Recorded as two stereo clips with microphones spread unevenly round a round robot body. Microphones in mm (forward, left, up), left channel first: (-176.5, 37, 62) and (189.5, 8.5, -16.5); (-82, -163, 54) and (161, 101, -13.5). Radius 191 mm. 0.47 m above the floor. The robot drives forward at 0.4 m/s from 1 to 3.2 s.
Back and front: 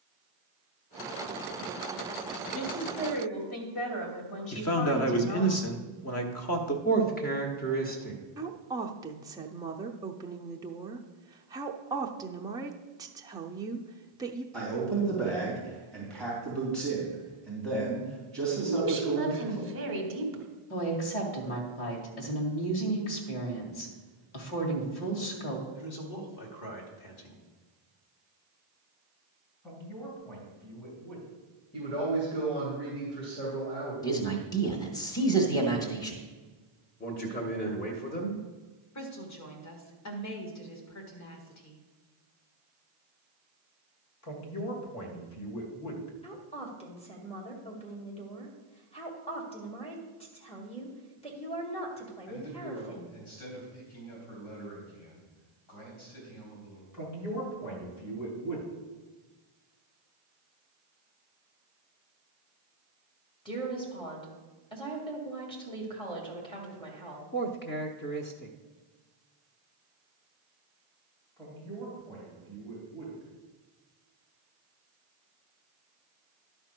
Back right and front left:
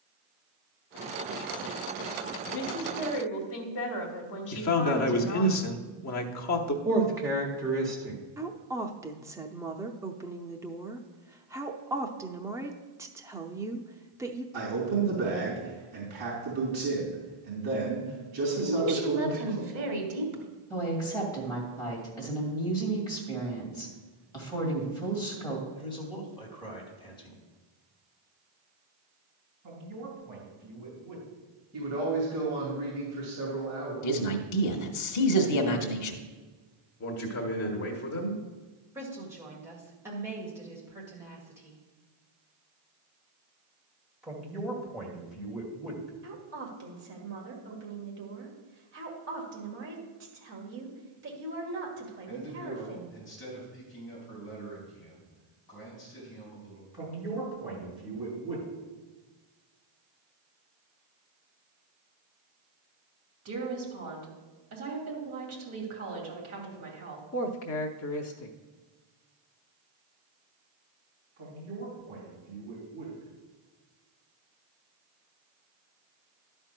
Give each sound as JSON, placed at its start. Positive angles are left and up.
{"t": 2.5, "sound": "a woman speaking", "azimuth_deg": -145, "distance_m": 1.5}
{"t": 4.5, "sound": "a man speaking", "azimuth_deg": -145, "distance_m": 0.9}
{"t": 6.8, "sound": "a man speaking", "azimuth_deg": 105, "distance_m": 1.5}
{"t": 8.4, "sound": "a woman speaking", "azimuth_deg": 10, "distance_m": 0.7}
{"t": 14.5, "sound": "a man speaking", "azimuth_deg": 85, "distance_m": 3.0}
{"t": 18.6, "sound": "a woman speaking", "azimuth_deg": 40, "distance_m": 2.0}
{"t": 20.7, "sound": "a woman speaking", "azimuth_deg": 140, "distance_m": 2.0}
{"t": 25.8, "sound": "a man speaking", "azimuth_deg": 145, "distance_m": 2.0}
{"t": 29.6, "sound": "a man speaking", "azimuth_deg": 90, "distance_m": 4.0}
{"t": 31.7, "sound": "a man speaking", "azimuth_deg": 105, "distance_m": 3.0}
{"t": 34.0, "sound": "a man speaking", "azimuth_deg": -95, "distance_m": 1.0}
{"t": 37.0, "sound": "a man speaking", "azimuth_deg": -120, "distance_m": 1.2}
{"t": 39.0, "sound": "a woman speaking", "azimuth_deg": 125, "distance_m": 1.9}
{"t": 44.2, "sound": "a man speaking", "azimuth_deg": 125, "distance_m": 2.0}
{"t": 46.2, "sound": "a woman speaking", "azimuth_deg": 95, "distance_m": 1.9}
{"t": 52.3, "sound": "a man speaking", "azimuth_deg": 145, "distance_m": 4.0}
{"t": 56.9, "sound": "a man speaking", "azimuth_deg": 125, "distance_m": 5.0}
{"t": 63.5, "sound": "a woman speaking", "azimuth_deg": 95, "distance_m": 2.5}
{"t": 67.3, "sound": "a man speaking", "azimuth_deg": -125, "distance_m": 0.8}
{"t": 71.4, "sound": "a man speaking", "azimuth_deg": 85, "distance_m": 3.0}